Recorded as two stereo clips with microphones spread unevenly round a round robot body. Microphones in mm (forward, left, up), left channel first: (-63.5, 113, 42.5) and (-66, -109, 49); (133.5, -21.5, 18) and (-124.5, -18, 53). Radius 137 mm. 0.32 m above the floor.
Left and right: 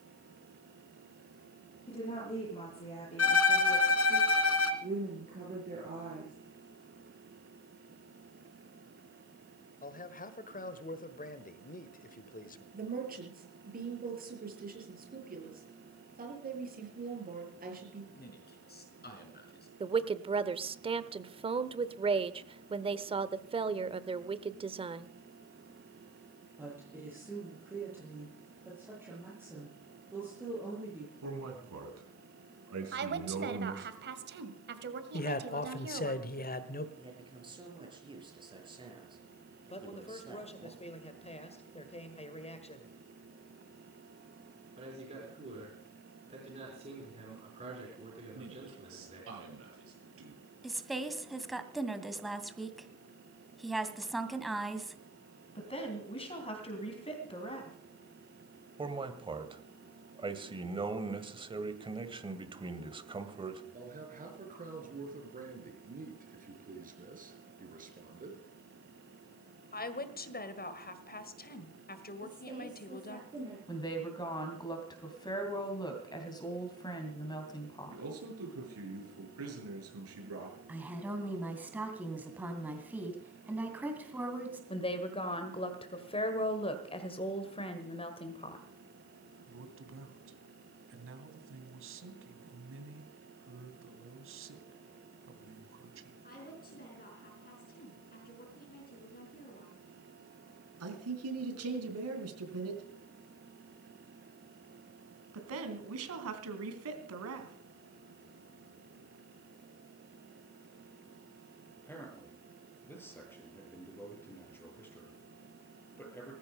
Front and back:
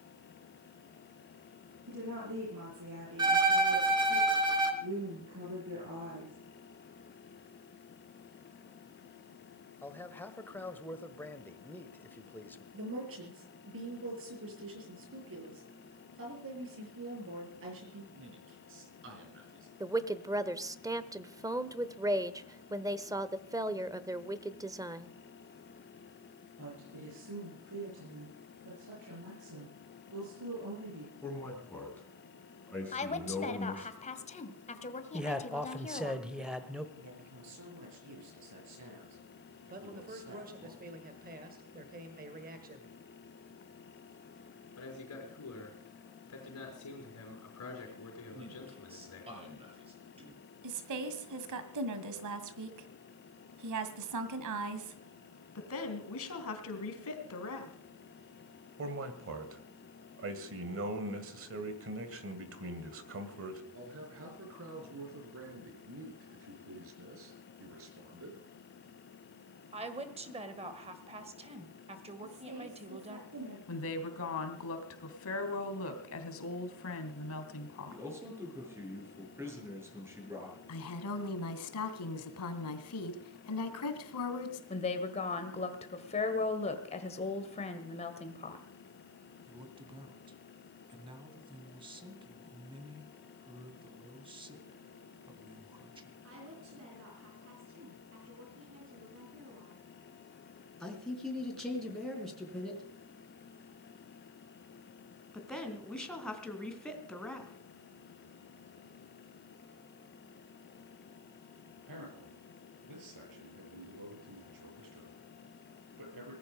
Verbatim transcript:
He did not leave Mondsey Abbey until he had succeeded. Women covered their eyes. I'll have half a crown's worth of brandy, neat, if you please. The merchants, being both superstitious and scrupulous, thought if they received me on board, I should be... Nay, please, I am ready. The wicked brothers stamped and foamed with rage when they saw the failure of their wicked design. But it is soon clear to me that such a maxim will still only be... For my part, I see I went no to bed about half past ten, after working at my table down here. He had often said he had no... He had become so much use to such sounds. But when the first rush of this feeling had passed, there came a reaction. But as he got cooler, that did not seem to him a project worthy of a gentleman's neck. His face has got thinner this last week. He has the sunken eyes. But then we shall have to refit the raft. For my part, I see no necessary connection between discomfort. I'll have half a crown's worth of brandy, neat, if you please, miss, he responded. I went to bed about half past ten, after working at my table down. When they were gone, Gluck took a farewell look at his old friend in the melting pot. He also took a few youthful prisoners whom she brought. I had only my stockings upon my feet, and I crept forwards. When they were gone, Gluck took a farewell look at his old friend in the melting pot. He looked about, and now the thing was sinking, and Minnie heard the low sip of the encroaching. I went to bed about half past ten, after working at my table down here a while. I think you need a change of air, Mister Bennett. But then we shall have to refit the raft. Apparently, this section had been devoted to natural history. But every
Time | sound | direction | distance
1.9 | a woman speaking | 150° left | 9.5 m
3.2 | a violin | 105° left | 2.5 m
4.8 | a woman speaking | 145° right | 6 m
9.8 | a man speaking | 70° left | 1.2 m
12.7 | a woman speaking | 140° right | 7 m
18.1 | a man speaking | 135° left | 5.5 m
19.8 | a woman speaking | 105° right | 0.9 m
26.6 | a woman speaking | 170° right | 9 m
31.2 | a man speaking | 85° right | 4.5 m
32.9 | a woman speaking | 55° right | 1.9 m
35.1 | a man speaking | 85° left | 1.2 m
37.0 | a man speaking | 160° right | 7.5 m
39.7 | a man speaking | 130° left | 1.8 m
44.8 | a man speaking | 25° right | 4.5 m
48.3 | a man speaking | 110° right | 9 m
50.6 | a woman speaking | straight behind | 2 m
55.5 | a woman speaking | 25° left | 3.5 m
58.8 | a man speaking | 155° right | 2.5 m
63.7 | a man speaking | 145° right | 5 m
69.7 | a woman speaking | 110° left | 1.8 m
72.2 | a woman speaking | 160° right | 7 m
73.7 | a woman speaking | 20° left | 3 m
77.9 | a man speaking | 100° right | 7.5 m
80.7 | a woman speaking | 5° right | 2.5 m
84.7 | a woman speaking | 40° left | 1.7 m
89.5 | a man speaking | 105° right | 2.5 m
96.2 | a woman speaking | 135° left | 4.5 m
100.8 | a man speaking | 85° right | 4.5 m
105.3 | a woman speaking | 85° right | 3 m
111.8 | a man speaking | 170° left | 7.5 m